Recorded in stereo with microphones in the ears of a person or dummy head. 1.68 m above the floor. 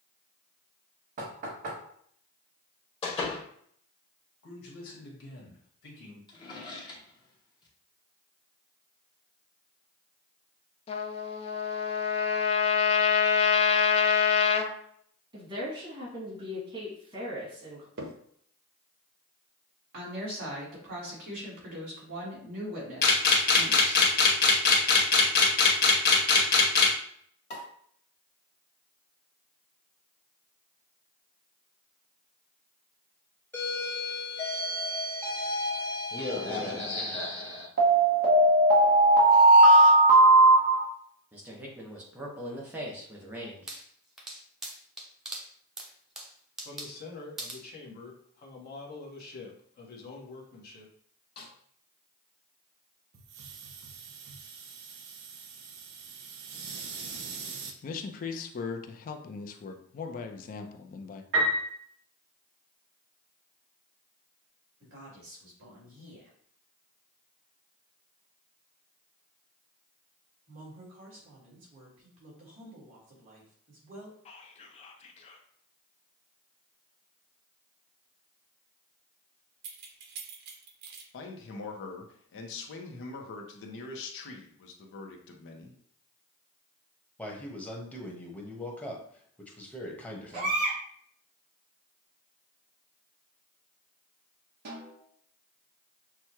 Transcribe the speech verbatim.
Scrooge listened again, thinking, if there should happen to be a Kate Ferris in... On their side, the prosecution produced one new witness. Mister Hickman was purple in the face with rage. From the center of the chamber hung a model of a ship of his own workmanship. Mission priests were to help in this work more by example than by... The goddess was born here. Among her correspondents were people of the humble walks of life, as well. Find him or her, and swing him or her to the nearest tree, was the verdict of many. Why, he was undoing you when you woke up, which was very kind of him.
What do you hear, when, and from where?
1.2 s knocking: 45° right (ahead or behind), 1.3 m
3.0 s a door slam: 30° left (ahead or behind), 1.6 m
4.4 s a man speaking: 70° left (ahead or behind), 1.6 m
6.3 s a drawer: 25° left (ahead or behind), 1.2 m
10.9 s a trumpet: 30° left (ahead or behind), 0.5 m
15.3 s a woman speaking: 30° right (ahead or behind), 2 m
18.0 s a crack: 65° right (ahead or behind), 0.8 m
19.9 s a woman speaking: 55° right (ahead or behind), 1.9 m
23.0 s a camera shutter: 55° left (ahead or behind), 1.1 m
27.5 s a pop: 55° left (ahead or behind), 1.7 m
33.5 s a doorbell: 10° left (ahead or behind), 1.2 m
37.8 s an alarm: 45° right (ahead or behind), 1.3 m
41.3 s a man speaking: 15° right (ahead or behind), 0.7 m
43.7 s a pop: 5° right (ahead or behind), 0.8 m
46.6 s a man speaking: 50° left (ahead or behind), 1.2 m
51.4 s a snare drum: 55° left (ahead or behind), 1.8 m
53.1 s a hiss: 65° right (ahead or behind), 0.6 m
57.8 s a man speaking: 45° left (ahead or behind), 0.6 m
61.3 s a piano: 55° right (ahead or behind), 2.5 m
64.8 s a man speaking: 60° right (ahead or behind), 2.5 m
70.5 s a woman speaking: 45° right (ahead or behind), 1.9 m
74.2 s whispering: 35° left (ahead or behind), 0.8 m
79.6 s keys jangling: 55° right (ahead or behind), 0.9 m
81.1 s a man speaking: 70° left (ahead or behind), 0.9 m
87.2 s a man speaking: 10° left (ahead or behind), 1.0 m
90.3 s a baby crying: 55° right (ahead or behind), 1.7 m
94.7 s a snare drum: 60° right (ahead or behind), 1.2 m